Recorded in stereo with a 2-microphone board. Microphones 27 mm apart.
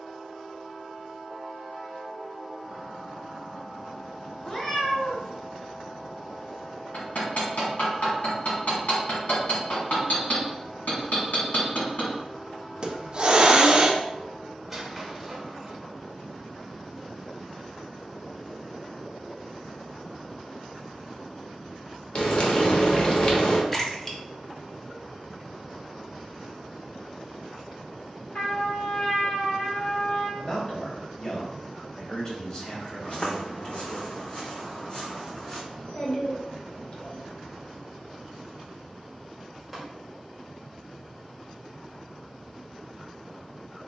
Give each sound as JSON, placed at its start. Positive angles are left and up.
{"t": 4.4, "sound": "a cat meowing", "side_deg": 30, "distance_m": 1.3}
{"t": 6.9, "sound": "hammering", "side_deg": 70, "distance_m": 1.8}
{"t": 12.8, "sound": "a hiss", "side_deg": -35, "distance_m": 0.5}
{"t": 14.6, "sound": "a squeak", "side_deg": -5, "distance_m": 0.8}
{"t": 22.1, "sound": "frying", "side_deg": 45, "distance_m": 0.8}
{"t": 23.7, "sound": "a splash", "side_deg": 15, "distance_m": 0.7}
{"t": 28.3, "sound": "a trumpet", "side_deg": 60, "distance_m": 1.1}
{"t": 30.4, "sound": "a man speaking", "side_deg": 35, "distance_m": 1.4}
{"t": 33.0, "sound": "footsteps", "side_deg": 55, "distance_m": 1.7}
{"t": 35.7, "sound": "a child speaking", "side_deg": 45, "distance_m": 0.8}
{"t": 39.7, "sound": "tapping", "side_deg": 0, "distance_m": 1.2}